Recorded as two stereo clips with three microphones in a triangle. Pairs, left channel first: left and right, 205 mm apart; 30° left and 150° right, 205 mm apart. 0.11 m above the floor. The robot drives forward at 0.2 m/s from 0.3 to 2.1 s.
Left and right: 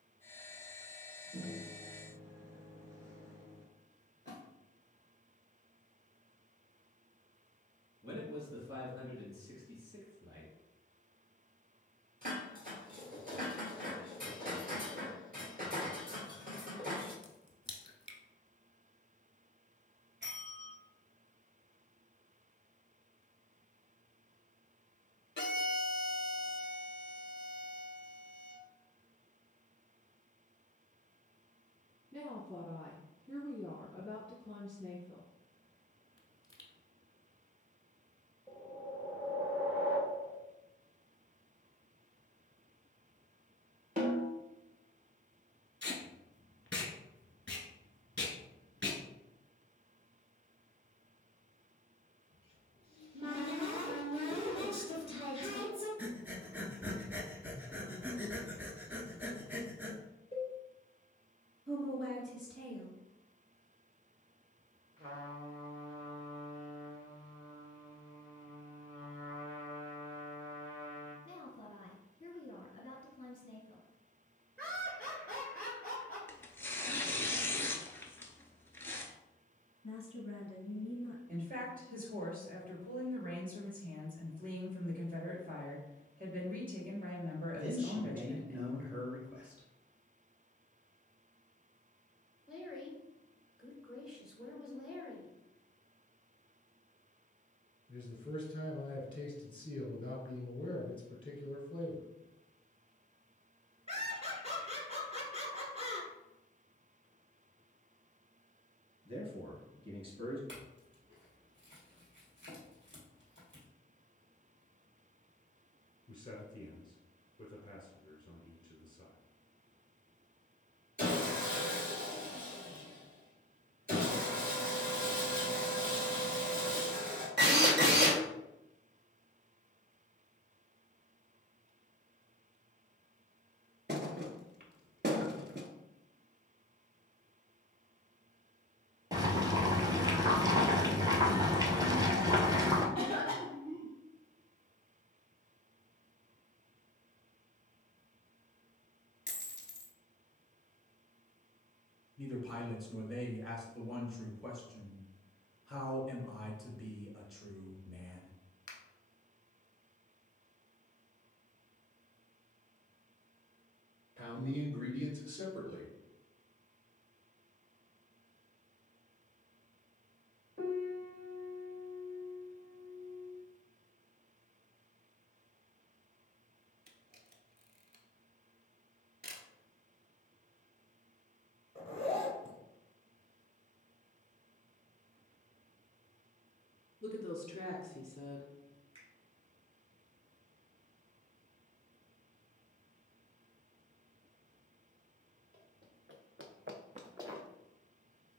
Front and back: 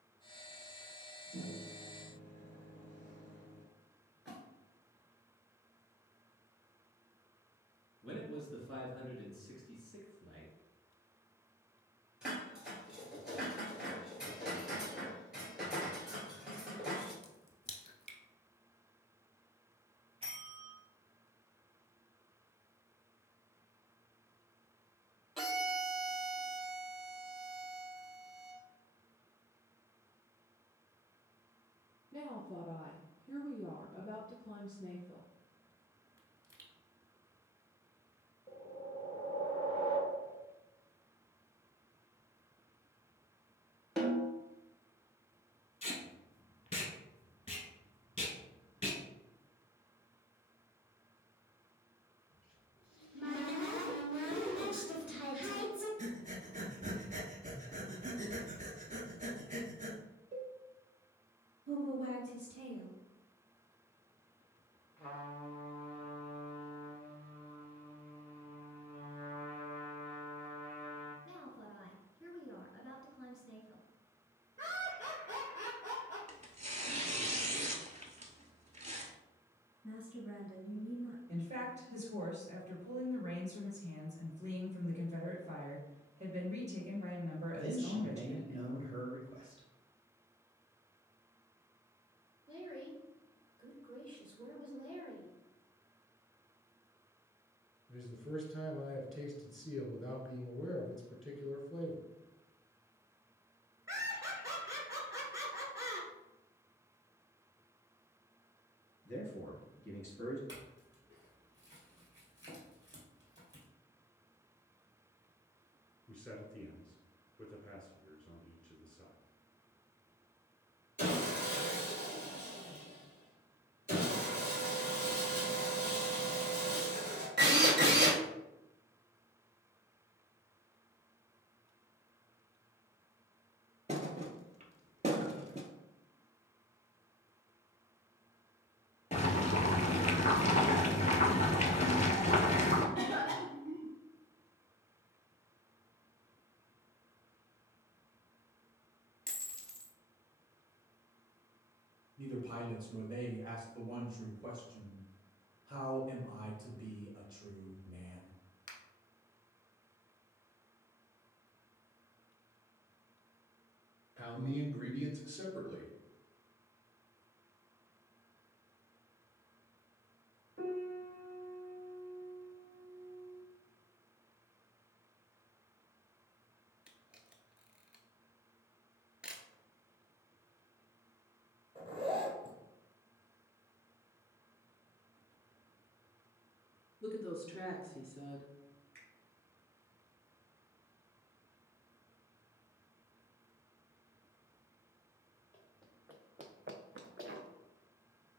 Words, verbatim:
When it was the five hundred sixty-sixth night, now, thought I, here we are, about to climb Snaefell. Homo wagged his tail. Now, thought I, here we are, about to climb Snaefell. Master Brandon, you need not... In fact, his horse, after pulling the reins from his hands and fleeing from the Confederate fire, had been retaken by a member of his own regiment. Then she made known her request. Larry? Good gracious, where was Larry? It is the first time I have tasted seal without being aware of its particular flavor. Therefore, giving spurs... We sat at the ends, with the passengers on each of the sides. Neither pilots nor they ask the one true question, how am I to be a true man? Pound the ingredients separately. Look at those tracks, he said.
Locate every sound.
1.3 s a microwave: 155° right, 1.1 m; by 3.7 s 160° right, 1.2 m
4.2 s a splash: 60° right, 1.8 m
8.0 s a man speaking: 55° right, 1.7 m
12.2 s dishes clattering: 65° right, 1.6 m
17.2 s a crack: 50° left, 0.7 m
20.2 s a bell: 90° right, 1.3 m
25.4 s a violin: 120° left, 0.6 m
32.1 s a woman speaking: 35° right, 1.9 m
36.2 s a pop: 150° left, 0.7 m
38.5 s a whoosh: 15° right, 0.7 m
44.0 s a snare drum: 60° right, 1.1 m
45.8 s tape being pulled: 10° left, 1.1 m
52.3 s a cupboard door: 70° right, 1.6 m
56.0 s breathing: 165° right, 0.7 m
60.3 s a cowbell: 130° right, 1.6 m
61.7 s a woman speaking: straight behind, 1.6 m
65.0 s a trumpet: 50° right, 1.5 m
71.2 s a woman speaking: 125° left, 1.5 m
74.6 s laughter: 10° right, 1.7 m
76.3 s tearing paper: 170° left, 0.5 m
79.8 s a woman speaking: 135° left, 1.3 m
81.3 s a woman speaking: 110° right, 1.7 m
87.5 s a man speaking: 165° right, 1.6 m
92.5 s a woman speaking: 170° right, 1.3 m
97.9 s a man speaking: 120° left, 1.2 m
103.9 s laughter: 90° right, 1.3 m
109.0 s a man speaking: 40° right, 1.9 m
110.5 s a clink: 80° right, 1.8 m
116.1 s a man speaking: 105° left, 1.4 m
121.0 s sawing: 115° right, 1.6 m
127.4 s a drill: 120° right, 1.3 m
133.9 s a thud: 100° right, 0.6 m
139.1 s boiling: 25° right, 0.5 m
142.9 s a cough: 135° right, 1.4 m
149.3 s a dropped coin: 115° left, 0.7 m
152.2 s a man speaking: straight behind, 1.3 m
158.7 s a finger snap: 55° left, 0.9 m
164.2 s a man speaking: 80° right, 1.8 m
170.6 s a piano: 130° right, 1.0 m
176.9 s a camera shutter: 65° right, 0.6 m
181.8 s a zipper: 150° left, 0.8 m
187.0 s a woman speaking: 100° left, 1.1 m
188.9 s a finger snap: 40° right, 1.6 m
195.5 s running footsteps: 50° right, 1.3 m; by 197.5 s 175° right, 1.0 m